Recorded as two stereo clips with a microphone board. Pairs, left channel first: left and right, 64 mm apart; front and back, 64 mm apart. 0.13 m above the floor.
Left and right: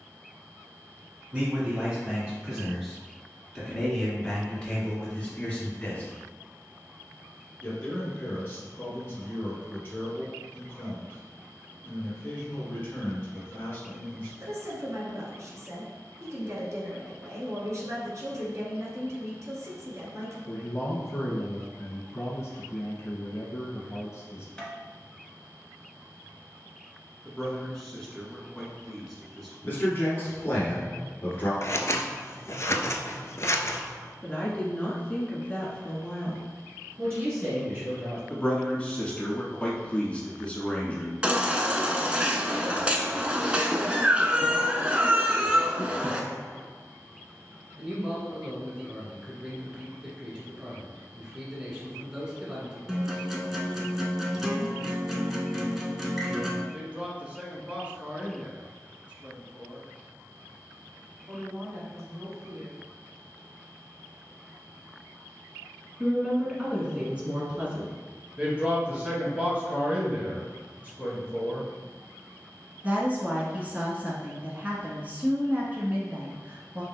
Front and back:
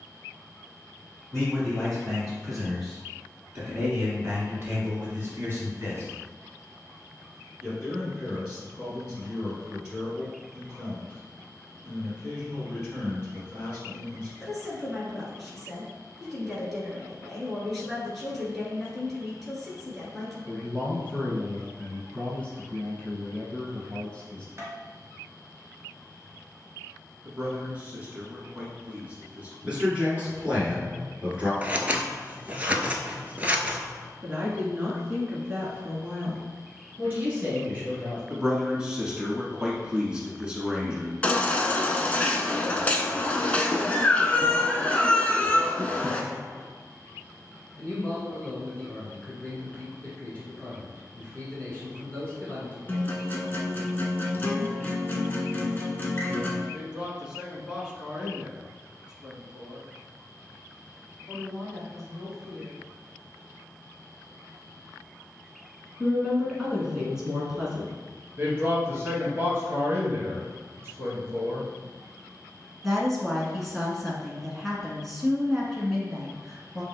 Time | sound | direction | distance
1.3 | a man speaking | 55° right | 1.8 m
7.6 | a man speaking | 105° left | 1.9 m
14.4 | a woman speaking | 85° right | 1.9 m
20.5 | a man speaking | 70° left | 1.5 m
24.6 | tapping | 160° left | 1.6 m
27.2 | a man speaking | 170° left | 1.3 m
29.6 | a man speaking | 120° left | 1.9 m
31.6 | scissors | 120° left | 0.6 m
34.2 | a woman speaking | 145° left | 1.2 m
37.0 | a woman speaking | 110° right | 1.9 m
38.3 | a man speaking | 125° left | 1.2 m
41.2 | a baby crying | 40° right | 0.5 m
47.8 | a man speaking | 25° right | 1.5 m
52.9 | a guitar | 15° right | 0.8 m
56.7 | a man speaking | 125° right | 1.1 m
61.3 | a woman speaking | 90° right | 1.5 m
66.0 | a woman speaking | 120° right | 1.3 m
68.4 | a man speaking | 145° right | 1.7 m
72.8 | a woman speaking | 90° right | 1.1 m